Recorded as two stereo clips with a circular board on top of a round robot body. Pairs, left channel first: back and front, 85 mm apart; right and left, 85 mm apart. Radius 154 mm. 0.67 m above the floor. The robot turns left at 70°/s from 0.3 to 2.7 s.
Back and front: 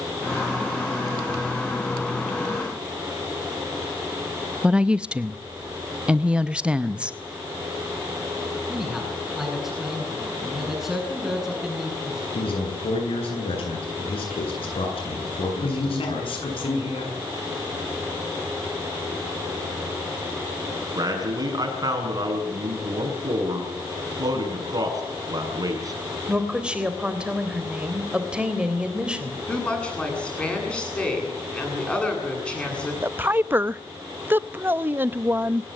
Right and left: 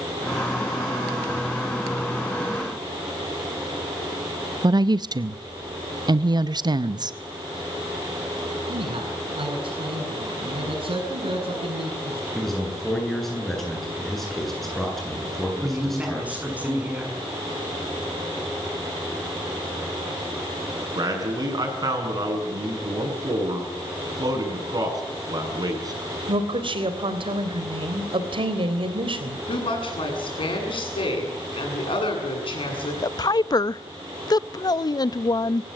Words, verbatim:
But I used to, and he understands. He was only four years in resident. His face was dropped before he was in here. Gradually, I found that I would leave one forward, floating across the flat waste. Nor could she, upon telling her name, obtain any admission. Too much like Spanish steak and the other good chances. The Piper, the brilliant one.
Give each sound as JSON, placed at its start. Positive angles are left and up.
{"t": 4.6, "sound": "a woman speaking", "azimuth_deg": 75, "distance_m": 0.8}
{"t": 8.7, "sound": "a man speaking", "azimuth_deg": 90, "distance_m": 7.0}
{"t": 12.3, "sound": "a man speaking", "azimuth_deg": -175, "distance_m": 9.5}
{"t": 15.6, "sound": "a man speaking", "azimuth_deg": 165, "distance_m": 7.0}
{"t": 20.9, "sound": "a man speaking", "azimuth_deg": 45, "distance_m": 7.0}
{"t": 26.3, "sound": "a woman speaking", "azimuth_deg": 80, "distance_m": 3.5}
{"t": 29.5, "sound": "a woman speaking", "azimuth_deg": -100, "distance_m": 8.5}
{"t": 33.0, "sound": "a woman speaking", "azimuth_deg": -65, "distance_m": 0.7}